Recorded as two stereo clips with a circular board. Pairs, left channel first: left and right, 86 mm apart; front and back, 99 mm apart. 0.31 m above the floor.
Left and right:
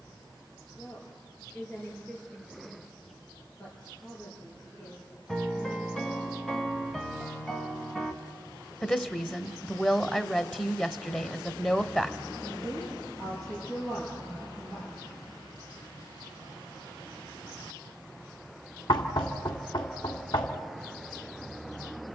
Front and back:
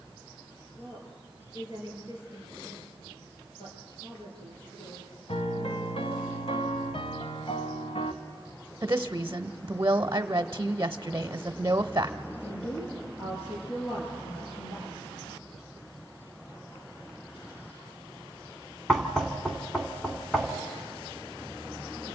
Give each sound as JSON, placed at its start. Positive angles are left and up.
{"t": 0.8, "sound": "a woman speaking", "azimuth_deg": 15, "distance_m": 6.5}
{"t": 5.3, "sound": "a piano", "azimuth_deg": 5, "distance_m": 1.7}
{"t": 8.8, "sound": "a woman speaking", "azimuth_deg": 150, "distance_m": 1.0}
{"t": 12.3, "sound": "a woman speaking", "azimuth_deg": 5, "distance_m": 6.0}
{"t": 18.9, "sound": "knocking", "azimuth_deg": 90, "distance_m": 2.0}